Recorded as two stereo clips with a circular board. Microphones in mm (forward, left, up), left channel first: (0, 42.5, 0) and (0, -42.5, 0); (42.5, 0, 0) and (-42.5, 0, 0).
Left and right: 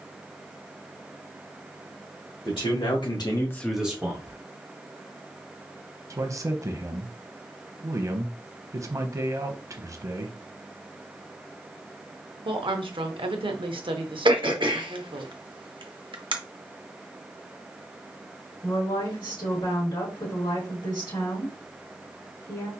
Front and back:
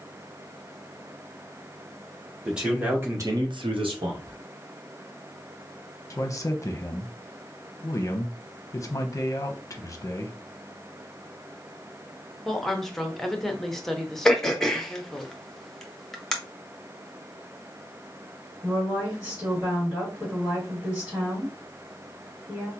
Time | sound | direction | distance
2.5 | a man speaking | 100° left | 2.0 m
6.1 | a man speaking | 45° right | 0.7 m
12.4 | a woman speaking | 85° right | 0.8 m
14.2 | throat clearing | 85° right | 0.7 m
18.6 | a woman speaking | 110° left | 2.5 m